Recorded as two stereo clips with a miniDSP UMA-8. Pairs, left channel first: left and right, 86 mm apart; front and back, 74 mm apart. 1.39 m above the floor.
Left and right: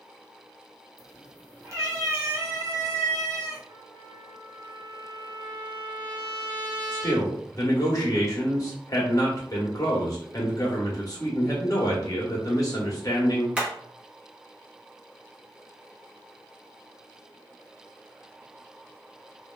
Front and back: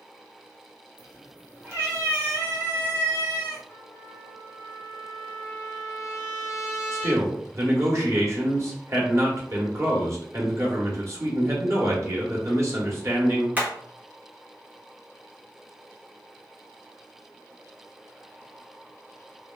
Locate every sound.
1.0 s a cat meowing: 135° right, 0.8 m
3.7 s a trumpet: 60° right, 0.8 m
6.9 s a man speaking: 135° left, 1.0 m
13.6 s hammering: 145° right, 1.1 m